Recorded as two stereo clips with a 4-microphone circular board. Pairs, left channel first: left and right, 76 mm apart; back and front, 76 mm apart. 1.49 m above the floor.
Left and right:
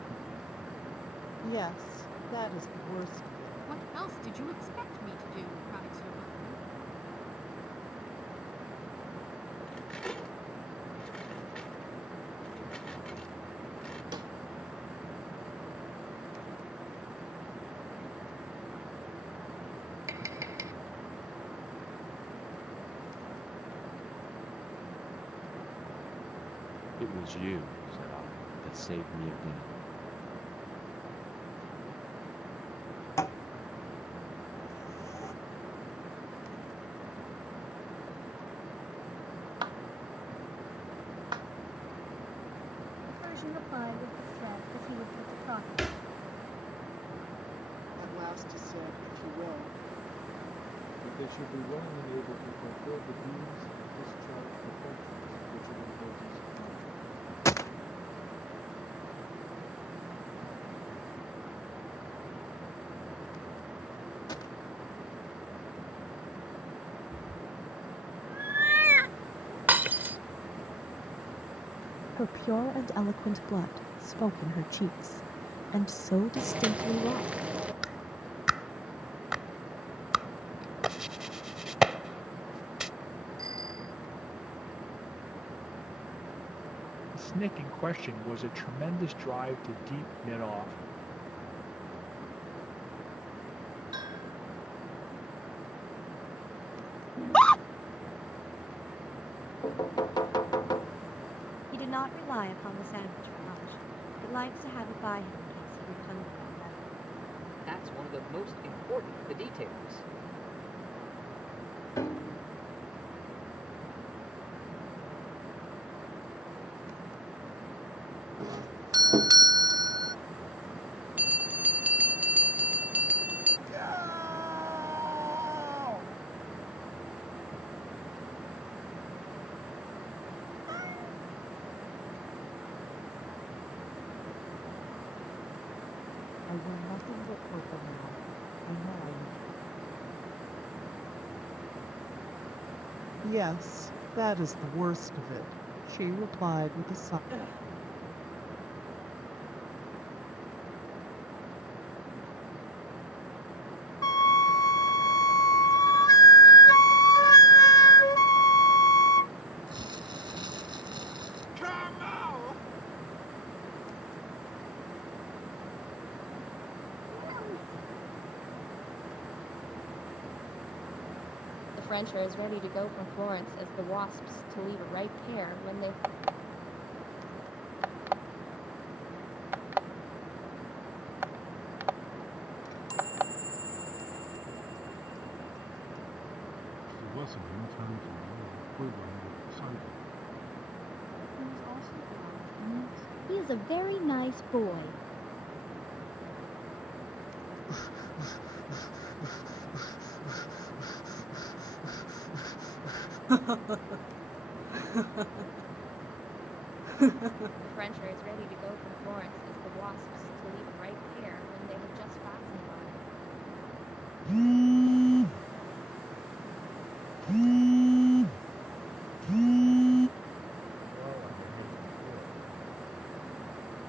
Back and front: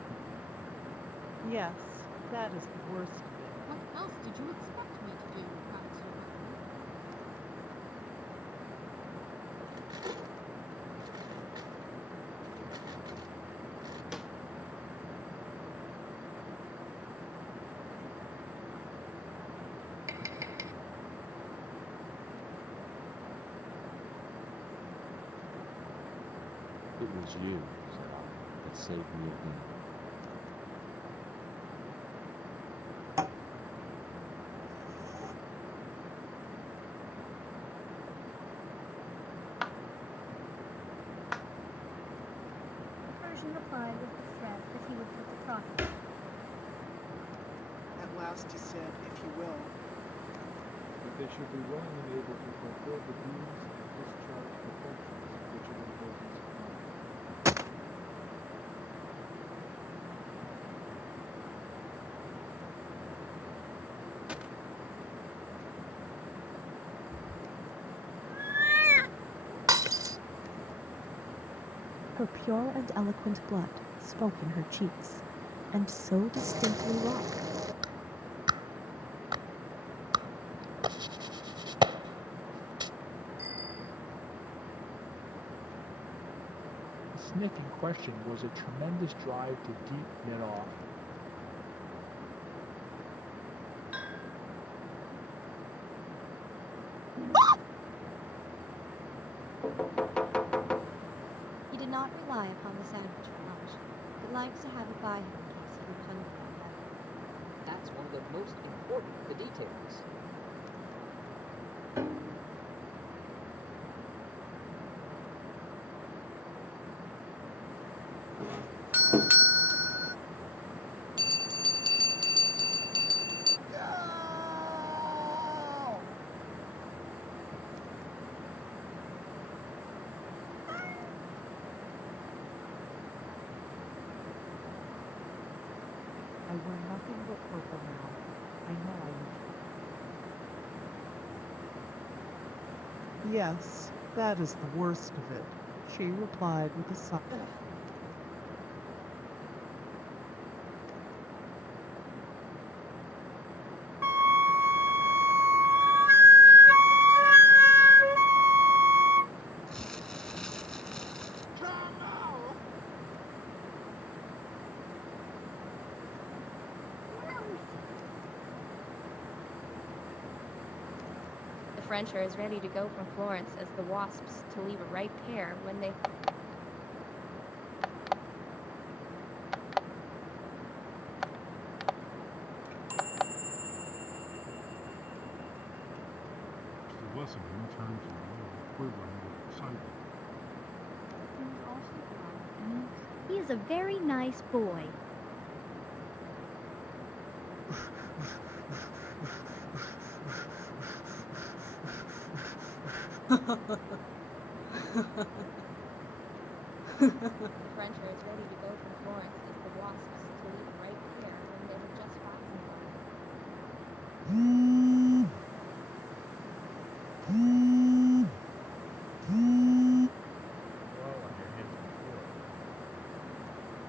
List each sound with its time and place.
1.4 s a woman speaking: 65° left; by 3.6 s 70° left
3.7 s a woman speaking: straight ahead
9.7 s cutlery clinking: 10° left
14.1 s a snare drum: 80° right
20.1 s tapping: 45° right
27.0 s a man speaking: 5° left
33.2 s a thud: 45° left
39.6 s a clap: 85° right
43.1 s a woman speaking: 50° right
45.8 s a thud: 5° right
48.0 s a woman speaking: 95° right
51.0 s a man speaking: 65° left
57.5 s a gunshot: 45° left
64.3 s a gunshot: 70° left
67.1 s a cat meowing: 40° right
69.7 s breaking glass: 25° right
72.2 s a woman speaking: 50° left
76.4 s boiling: 20° right
77.8 s a clap: 5° right
83.4 s a bicycle bell: 50° right
87.1 s a man speaking: 5° left
93.9 s a bell: 70° right
97.2 s a scream: 15° left
99.6 s knocking: 105° left
101.7 s a woman speaking: 25° left
107.7 s a man speaking: 15° right
112.0 s a piano: 50° left
118.4 s a doorbell: 60° right
121.2 s a bell: 20° right
123.7 s a scream: 35° right
130.7 s a cat meowing: 55° right
136.5 s a woman speaking: 80° left
143.2 s a woman speaking: 45° right
147.3 s a gasp: 25° right
154.0 s a flute: 60° left
159.7 s crumpling: 100° right
161.6 s a shout: 5° right
167.1 s a child speaking: 85° right
171.8 s a woman speaking: 100° left
176.0 s an alarm clock: 80° right
182.7 s a chime: 60° left
186.9 s a man speaking: 80° right
191.4 s a woman speaking: 70° right
193.3 s a woman speaking: 100° left
197.7 s breathing: 60° left
203.3 s laughter: 140° right
207.6 s a woman speaking: 5° right
214.2 s a phone buzzing: 10° left
220.8 s a man speaking: 80° right